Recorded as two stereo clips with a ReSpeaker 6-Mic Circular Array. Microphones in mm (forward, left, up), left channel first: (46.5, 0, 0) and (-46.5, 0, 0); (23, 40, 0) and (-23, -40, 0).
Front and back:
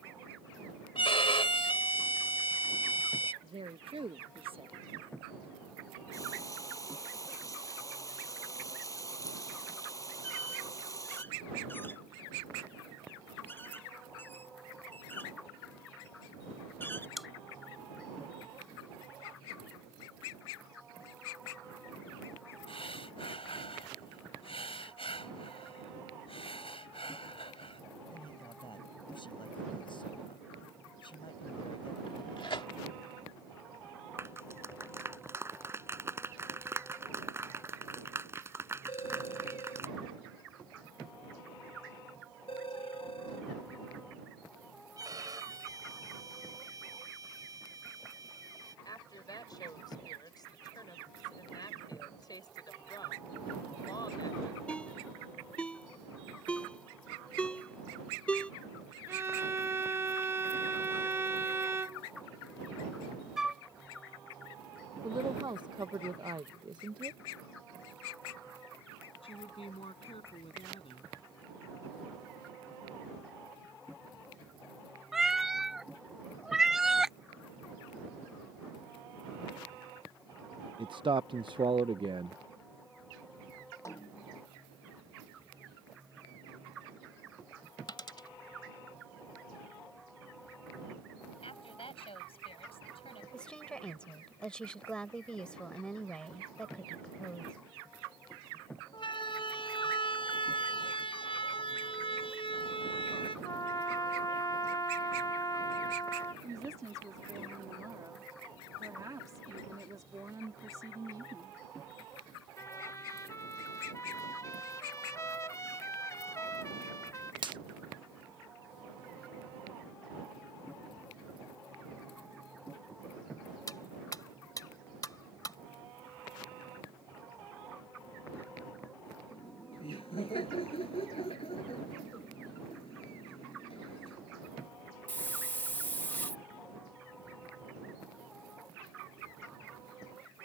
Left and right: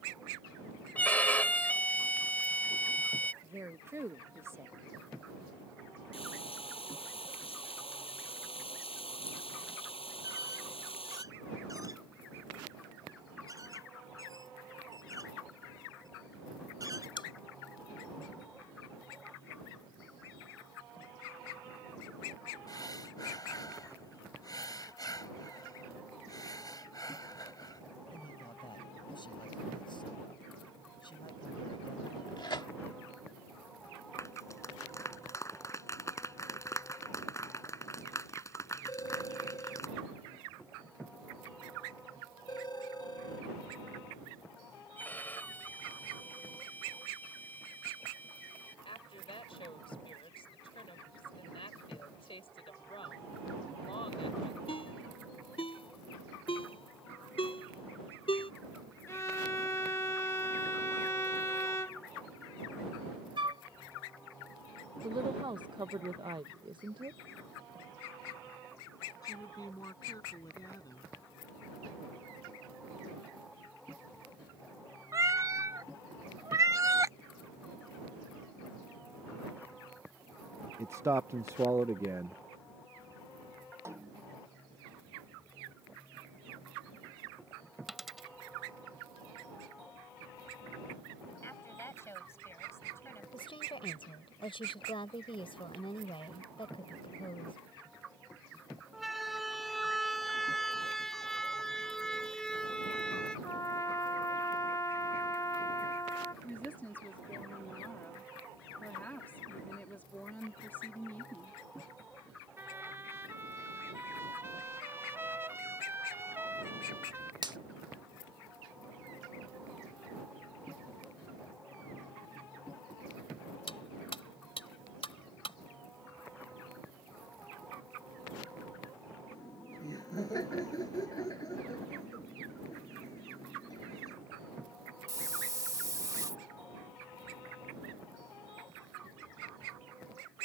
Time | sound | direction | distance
0.9 | a violin | 10° right | ?
3.4 | a woman speaking | straight behind | ?
6.1 | frying | 55° left | ?
10.2 | a squeak | 70° right | ?
17.2 | chewing | 90° left | ?
22.7 | breathing | 15° left | ?
28.1 | a man speaking | 30° left | ?
32.1 | tearing paper | 25° left | ?
34.2 | a clap | 120° left | ?
38.9 | a phone ringing | 20° left | ?
45.0 | a violin | 130° left | ?
48.9 | a woman speaking | 45° left | ?
54.7 | a ringtone | 80° left | ?
59.1 | a violin | 120° left | ?
63.4 | a flute | 95° right | ?
65.0 | a woman speaking | 145° right | ?
69.2 | a woman speaking | 15° left | ?
75.1 | a cat meowing | 95° right | ?
80.8 | a man speaking | 175° right | ?
83.8 | a snare drum | 60° right | ?
87.9 | a dropped coin | 30° right | ?
91.4 | a woman speaking | straight ahead | ?
93.3 | a woman speaking | 80° left | ?
98.9 | a siren | 30° right | ?
103.4 | a trumpet | 25° left | ?
106.4 | a woman speaking | 130° left | ?
112.6 | a trumpet | 55° right | ?
117.4 | a finger snap | 155° right | ?
123.7 | cutlery clinking | 50° left | ?
129.3 | laughter | 15° left | ?
135.1 | a hiss | 70° right | ?